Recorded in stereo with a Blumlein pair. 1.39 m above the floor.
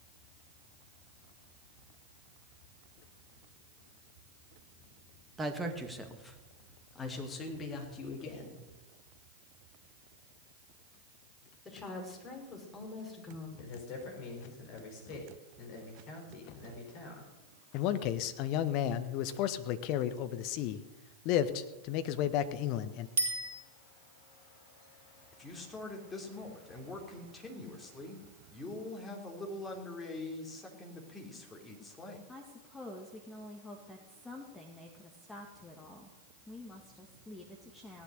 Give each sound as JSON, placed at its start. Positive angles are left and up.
{"t": 5.4, "sound": "a man speaking", "azimuth_deg": -15, "distance_m": 2.0}
{"t": 11.7, "sound": "a woman speaking", "azimuth_deg": 20, "distance_m": 5.5}
{"t": 13.6, "sound": "a man speaking", "azimuth_deg": 45, "distance_m": 4.5}
{"t": 17.7, "sound": "a man speaking", "azimuth_deg": 40, "distance_m": 1.2}
{"t": 23.2, "sound": "a bicycle bell", "azimuth_deg": -65, "distance_m": 3.0}
{"t": 25.3, "sound": "a man speaking", "azimuth_deg": 15, "distance_m": 3.5}
{"t": 32.3, "sound": "a woman speaking", "azimuth_deg": 10, "distance_m": 2.0}